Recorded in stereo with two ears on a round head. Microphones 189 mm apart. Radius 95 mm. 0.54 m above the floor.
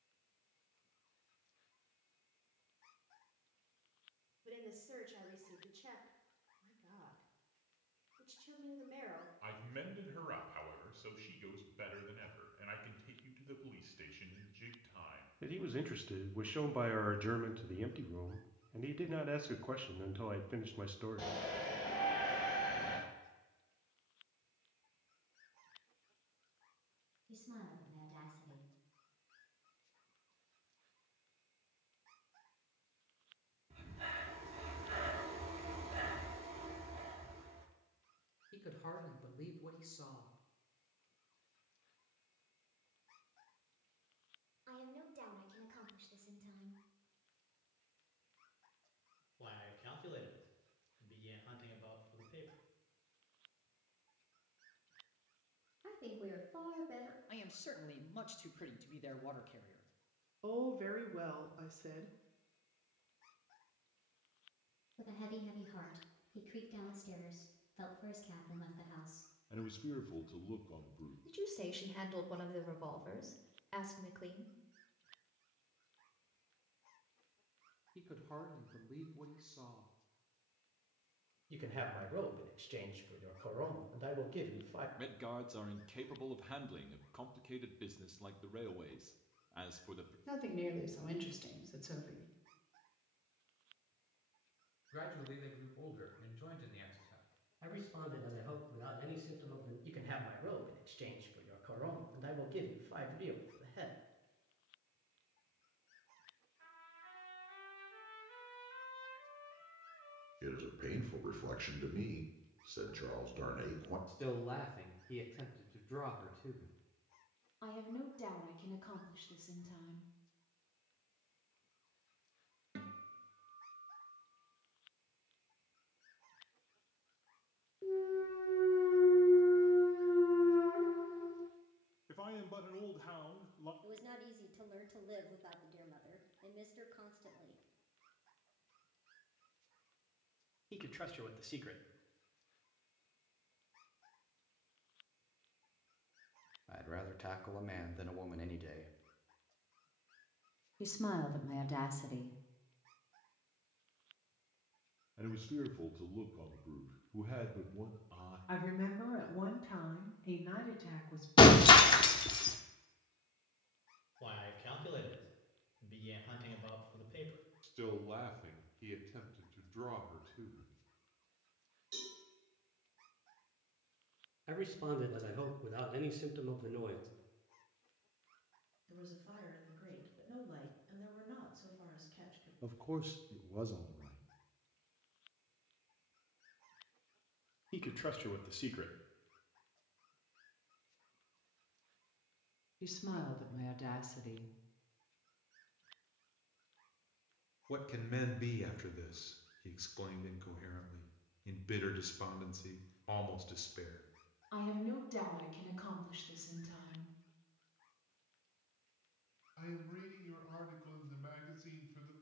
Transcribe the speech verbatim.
But in the search, I received a check. My God. Which chilled me to the marrow. I've mended her up, however, so she goes better than ever, and I can take you to the police station in jig time. That he was interested was shown by our adjournment to the empty room, and he did not ask a question until I had finished my story. He smiled with audacity. He could hardly believe what he saw. I have no doubt I can accomplish this in time. Why, I calculated it and began hunting about for the paper. I think we are far better. I am certainly much too pretty to be their water carrier. Oh, very well, I said. With a heavy, heavy heart, he creaked down the stairs, felt for his cap, and left the house. And it was fearful to look on the brute. Did you say she handled one of the revolvers? Asked McLean. He could hardly believe what he saw. You can have my robe in exchange for your corona, and I will give you five. Met Guards are incapable of handling a complicated business like the railways. As for the... Nothing nearly so interesting, said Sophie. Gradually they grew older and joined in the exercise. I responded as I hoped without any symptom of the... You can have my robe in exchange for your corona, and I will give you five real for the head. It is a painful reflection to me, said Charles Darnay. Still laughing, he attempted to draw her to him. I have no doubt I can accomplish this in time. If I am but an old hound... It was not easy to learn to live without the dear mother. I missed her constantly. He could trust her with the secret. I'd rather tackle a man than a woman any day. He smiled at my audacity. And it was fearful to look on the brute, who had but one eye. I remember at one time a night attack was... Why, I calculated it and began hunting about for the paper. Still laughing, he attempted to draw her to him. I responded as I hoped without any symptom of the noise. There was a fire in the grate, but no light, and there were not, so far as Ketch could... Of course it was all right. He could trust her with the secret. He smiled at my audacity. What can men be after this? He exclaimed incoherently, in bitter despondency, almost despair. I have no doubt I can accomplish this in time. I am reading your article in the magazine for the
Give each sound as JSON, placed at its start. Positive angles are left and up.
{"t": 4.5, "sound": "a woman speaking", "side_deg": -35, "distance_m": 1.5}
{"t": 9.4, "sound": "a man speaking", "side_deg": -55, "distance_m": 1.6}
{"t": 15.4, "sound": "a man speaking", "side_deg": -10, "distance_m": 0.8}
{"t": 21.2, "sound": "a shout", "side_deg": 5, "distance_m": 2.5}
{"t": 27.3, "sound": "a woman speaking", "side_deg": -30, "distance_m": 4.0}
{"t": 33.7, "sound": "breathing", "side_deg": -35, "distance_m": 1.1}
{"t": 38.5, "sound": "a woman speaking", "side_deg": 50, "distance_m": 1.5}
{"t": 44.7, "sound": "a woman speaking", "side_deg": -45, "distance_m": 1.6}
{"t": 49.4, "sound": "a man speaking", "side_deg": 55, "distance_m": 2.0}
{"t": 55.8, "sound": "a woman speaking", "side_deg": -15, "distance_m": 1.5}
{"t": 57.3, "sound": "a man speaking", "side_deg": 35, "distance_m": 0.8}
{"t": 60.4, "sound": "a woman speaking", "side_deg": -40, "distance_m": 0.8}
{"t": 65.0, "sound": "a woman speaking", "side_deg": 35, "distance_m": 2.5}
{"t": 69.5, "sound": "a man speaking", "side_deg": 25, "distance_m": 0.8}
{"t": 71.2, "sound": "a woman speaking", "side_deg": 0, "distance_m": 1.5}
{"t": 78.0, "sound": "a woman speaking", "side_deg": -5, "distance_m": 0.8}
{"t": 81.5, "sound": "a man speaking", "side_deg": -35, "distance_m": 1.5}
{"t": 85.0, "sound": "a man speaking", "side_deg": -5, "distance_m": 0.8}
{"t": 90.3, "sound": "a woman speaking", "side_deg": 5, "distance_m": 2.0}
{"t": 94.9, "sound": "a man speaking", "side_deg": 60, "distance_m": 2.0}
{"t": 97.6, "sound": "a man speaking", "side_deg": -20, "distance_m": 3.5}
{"t": 99.8, "sound": "a man speaking", "side_deg": -60, "distance_m": 1.4}
{"t": 106.6, "sound": "a trumpet", "side_deg": -65, "distance_m": 3.0}
{"t": 110.4, "sound": "a man speaking", "side_deg": -45, "distance_m": 1.1}
{"t": 114.1, "sound": "a man speaking", "side_deg": 10, "distance_m": 1.1}
{"t": 117.6, "sound": "a woman speaking", "side_deg": 20, "distance_m": 1.0}
{"t": 122.8, "sound": "a guitar", "side_deg": -75, "distance_m": 1.4}
{"t": 127.8, "sound": "a clunk", "side_deg": 15, "distance_m": 0.8}
{"t": 132.1, "sound": "a man speaking", "side_deg": 15, "distance_m": 0.6}
{"t": 133.8, "sound": "a woman speaking", "side_deg": -25, "distance_m": 1.0}
{"t": 140.7, "sound": "a man speaking", "side_deg": 0, "distance_m": 1.2}
{"t": 146.7, "sound": "a man speaking", "side_deg": 5, "distance_m": 0.8}
{"t": 150.8, "sound": "a woman speaking", "side_deg": 15, "distance_m": 0.8}
{"t": 155.2, "sound": "a man speaking", "side_deg": -10, "distance_m": 0.8}
{"t": 158.5, "sound": "a woman speaking", "side_deg": 20, "distance_m": 1.2}
{"t": 161.4, "sound": "breaking glass", "side_deg": 25, "distance_m": 0.7}
{"t": 164.2, "sound": "a man speaking", "side_deg": 45, "distance_m": 2.5}
{"t": 167.6, "sound": "a man speaking", "side_deg": -30, "distance_m": 1.0}
{"t": 171.9, "sound": "a cowbell", "side_deg": -65, "distance_m": 4.5}
{"t": 174.5, "sound": "a man speaking", "side_deg": -45, "distance_m": 1.2}
{"t": 178.9, "sound": "a woman speaking", "side_deg": -45, "distance_m": 3.5}
{"t": 182.6, "sound": "a man speaking", "side_deg": -15, "distance_m": 0.7}
{"t": 187.7, "sound": "a man speaking", "side_deg": 30, "distance_m": 0.8}
{"t": 192.8, "sound": "a woman speaking", "side_deg": 45, "distance_m": 0.9}
{"t": 197.7, "sound": "a man speaking", "side_deg": 50, "distance_m": 1.1}
{"t": 204.5, "sound": "a woman speaking", "side_deg": 70, "distance_m": 2.5}
{"t": 209.6, "sound": "a man speaking", "side_deg": 45, "distance_m": 2.5}